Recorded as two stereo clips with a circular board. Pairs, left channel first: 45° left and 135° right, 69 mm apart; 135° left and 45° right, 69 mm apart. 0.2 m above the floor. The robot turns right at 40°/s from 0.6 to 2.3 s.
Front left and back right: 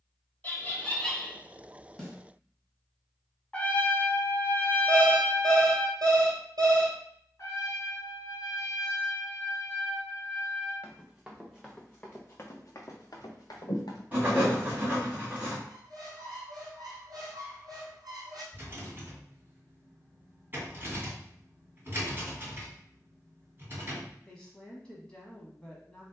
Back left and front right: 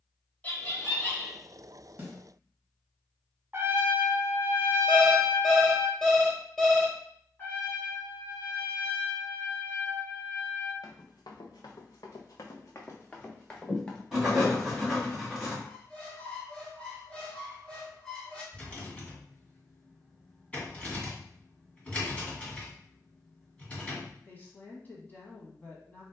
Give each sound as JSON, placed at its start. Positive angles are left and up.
{"t": 0.4, "sound": "laughter", "azimuth_deg": 90, "distance_m": 1.1}
{"t": 2.0, "sound": "a snare drum", "azimuth_deg": -25, "distance_m": 1.6}
{"t": 3.5, "sound": "a trumpet", "azimuth_deg": -15, "distance_m": 0.8}
{"t": 4.9, "sound": "an alarm clock", "azimuth_deg": -140, "distance_m": 1.4}
{"t": 7.4, "sound": "a trumpet", "azimuth_deg": 80, "distance_m": 1.3}
{"t": 10.8, "sound": "running footsteps", "azimuth_deg": 155, "distance_m": 1.3}
{"t": 14.1, "sound": "writing", "azimuth_deg": -125, "distance_m": 1.6}
{"t": 15.7, "sound": "a squeak", "azimuth_deg": -150, "distance_m": 1.3}
{"t": 18.5, "sound": "a rattle", "azimuth_deg": -165, "distance_m": 1.6}
{"t": 24.2, "sound": "a woman speaking", "azimuth_deg": 110, "distance_m": 1.4}